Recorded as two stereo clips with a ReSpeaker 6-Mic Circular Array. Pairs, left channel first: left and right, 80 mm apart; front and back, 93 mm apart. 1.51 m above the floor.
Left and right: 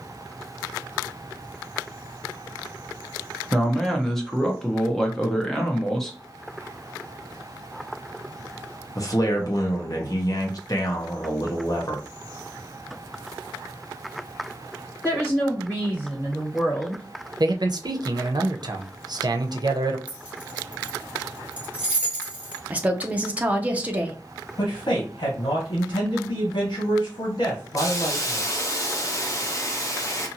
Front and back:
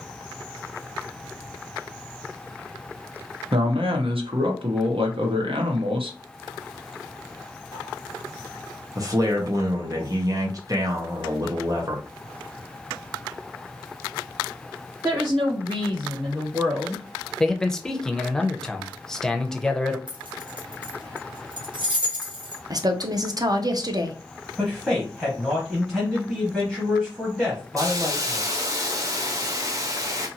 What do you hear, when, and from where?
3.5 s a man speaking: 175° left, 0.8 m
8.9 s a man speaking: 130° left, 0.9 m
15.0 s a woman speaking: 150° left, 1.6 m
17.4 s a man speaking: 85° right, 0.6 m
20.1 s keys jangling: 160° right, 0.9 m
22.7 s a woman speaking: 155° right, 0.6 m
24.6 s a man speaking: 90° left, 1.2 m
27.8 s a hiss: 130° left, 0.7 m